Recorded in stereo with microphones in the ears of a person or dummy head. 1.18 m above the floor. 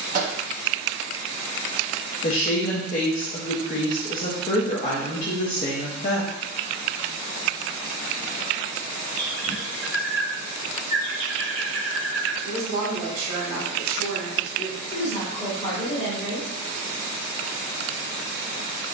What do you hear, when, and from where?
0.1 s a microwave: 45° right (ahead or behind), 0.8 m
2.2 s a woman speaking: 40° left (ahead or behind), 0.6 m
9.2 s a bird: 65° right (ahead or behind), 1.8 m
12.4 s a woman speaking: 65° right (ahead or behind), 1.4 m
14.9 s a woman speaking: 30° left (ahead or behind), 1.0 m